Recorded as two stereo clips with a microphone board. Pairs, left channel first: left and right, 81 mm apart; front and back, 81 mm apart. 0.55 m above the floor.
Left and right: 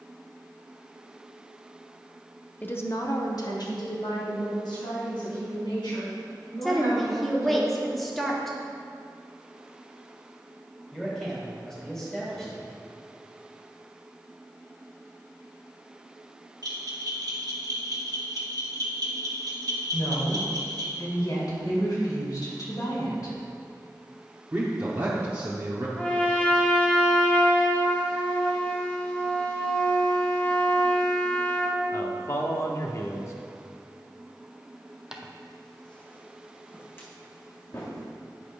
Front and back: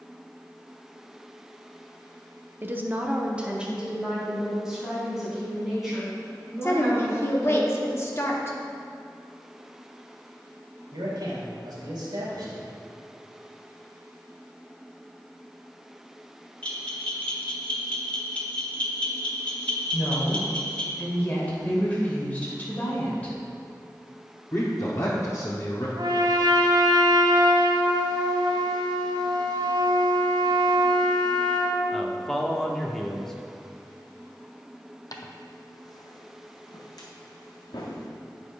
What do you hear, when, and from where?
2.6 s a woman speaking: 140° left, 0.7 m; by 7.6 s 90° left, 6 m
6.6 s a woman speaking: 5° left, 1.2 m
10.9 s a man speaking: 175° left, 3 m
16.6 s a bell: 70° right, 1.5 m
19.9 s a woman speaking: 65° left, 2.5 m
24.5 s a man speaking: 30° right, 1.0 m
26.0 s a trumpet: 160° left, 1.2 m
31.9 s a man speaking: 80° left, 0.9 m
35.1 s footsteps: 10° right, 0.8 m; by 38.1 s 35° left, 2 m